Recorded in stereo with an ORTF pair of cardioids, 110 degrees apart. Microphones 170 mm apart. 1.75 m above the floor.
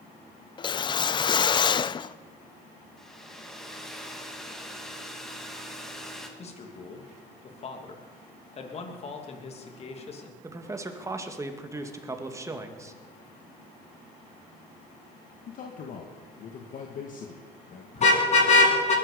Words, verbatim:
Mister Gould, the father, had one fault in his sagacious... The professor cautiously produced a couple of shillings. Doctor Oliver, with a vivacity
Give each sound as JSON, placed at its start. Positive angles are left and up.
{"t": 0.6, "sound": "a whoosh", "azimuth_deg": 25, "distance_m": 0.5}
{"t": 3.0, "sound": "a hair dryer", "azimuth_deg": 0, "distance_m": 2.5}
{"t": 6.4, "sound": "a man speaking", "azimuth_deg": 40, "distance_m": 3.0}
{"t": 10.4, "sound": "a man speaking", "azimuth_deg": -20, "distance_m": 2.0}
{"t": 15.5, "sound": "a man speaking", "azimuth_deg": 55, "distance_m": 1.8}
{"t": 17.9, "sound": "a car horn", "azimuth_deg": 45, "distance_m": 9.0}